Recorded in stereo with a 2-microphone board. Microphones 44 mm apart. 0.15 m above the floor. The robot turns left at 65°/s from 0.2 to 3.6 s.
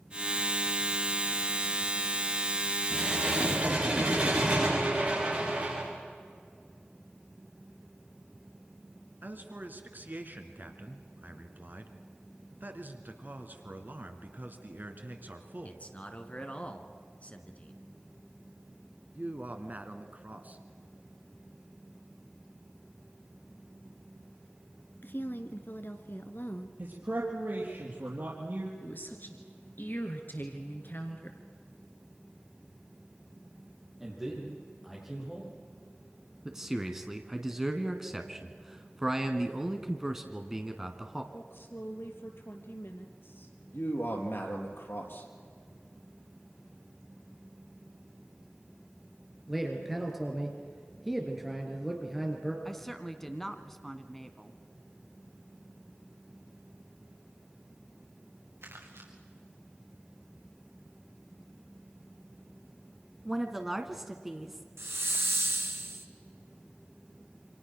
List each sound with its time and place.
2.9 s dishes clattering: 15° left, 9 m; by 5.9 s 30° right, 9 m
9.2 s a man speaking: 45° right (ahead or behind), 2.5 m
15.7 s a man speaking: 35° left (ahead or behind), 2 m
19.1 s a man speaking: 40° right (ahead or behind), 1.7 m
25.0 s a woman speaking: 50° left (ahead or behind), 1.6 m
26.8 s a man speaking: 60° right (ahead or behind), 3.5 m
28.8 s a woman speaking: 50° left (ahead or behind), 2 m
34.0 s a man speaking: 5° right (ahead or behind), 7.5 m
36.5 s a man speaking: 10° right (ahead or behind), 1.6 m
41.3 s a woman speaking: 60° left (ahead or behind), 3 m
43.7 s a man speaking: 60° left (ahead or behind), 4 m
49.5 s a man speaking: 5° right (ahead or behind), 3 m
52.6 s a woman speaking: 10° left (ahead or behind), 1.2 m
58.6 s crumpling: 70° right (ahead or behind), 5 m
63.2 s a woman speaking: 10° right (ahead or behind), 1.3 m
64.8 s a hiss: 75° right (ahead or behind), 1.9 m